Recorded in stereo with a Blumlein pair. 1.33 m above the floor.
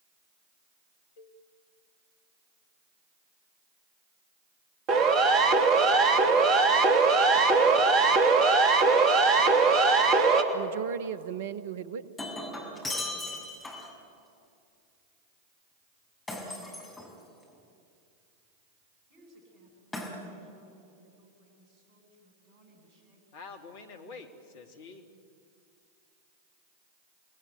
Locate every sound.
1.2 s a cowbell: 55° left, 2.0 m
4.9 s a siren: 35° right, 2.5 m
10.5 s a woman speaking: 55° right, 1.2 m
12.2 s breaking glass: 15° left, 6.5 m
19.1 s a woman speaking: 35° right, 10 m
23.3 s a man speaking: 50° left, 3 m